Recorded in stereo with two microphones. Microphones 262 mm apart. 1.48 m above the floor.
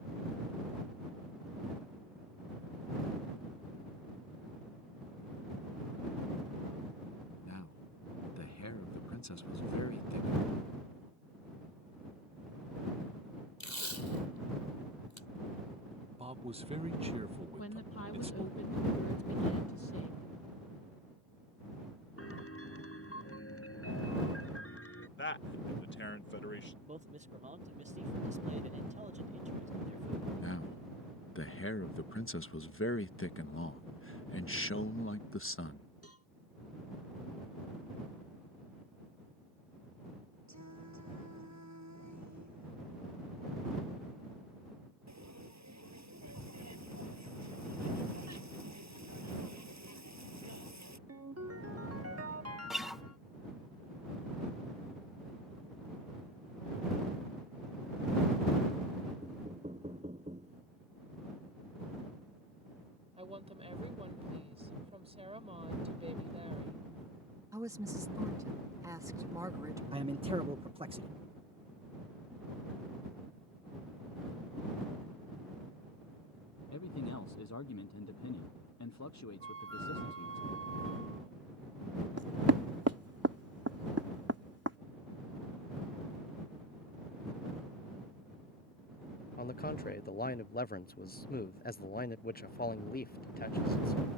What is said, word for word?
Now, the hair of the princess was very thick. Bob was very cheerful with When them. the pie was it's... opened, the birds began to sing. That had been the Terran Federation. Both Miss Gramont and Miss Thiefel displayed an intelligent interest in their food. Now, the hair of the princess was very thick and long, and shone like the sun. I want them everyone, please, from Sarah Maud to Baby Larry. How is Missus Thornton? Asked Margaret. I am in terrible perplexity. Everything else is argument and opinion, and fluctuates with the vicissitudes. On the contrary, the line of leverance was smooth, as the line at which a falling leaf detaches itself.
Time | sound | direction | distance
7.4 | a man speaking | 75° left (ahead or behind) | ?
13.6 | tape being pulled | 75° left (ahead or behind) | ?
16.2 | a man speaking | 20° right (ahead or behind) | ?
17.6 | a woman speaking | 55° left (ahead or behind) | ?
22.2 | a piano | 55° left (ahead or behind) | ?
25.2 | a man speaking | 40° left (ahead or behind) | ?
26.9 | a man speaking | 25° right (ahead or behind) | ?
30.4 | a man speaking | 50° left (ahead or behind) | ?
36.0 | a cowbell | 60° left (ahead or behind) | ?
40.5 | singing | 80° right | ?
45.1 | frying | 75° right (ahead or behind) | ?
51.1 | a ringtone | 60° right (ahead or behind) | ?
52.7 | a guitar | centre (ahead or behind) | ?
59.2 | knocking | 25° right (ahead or behind) | ?
63.2 | a woman speaking | 20° right (ahead or behind) | ?
67.5 | a woman speaking | 10° right (ahead or behind) | ?
69.9 | a man speaking | 20° right (ahead or behind) | ?
76.7 | a man speaking | 75° left (ahead or behind) | ?
79.4 | a flute | 50° right (ahead or behind) | ?
82.2 | knocking | 60° right (ahead or behind) | ?
89.4 | a man speaking | 35° left (ahead or behind) | ?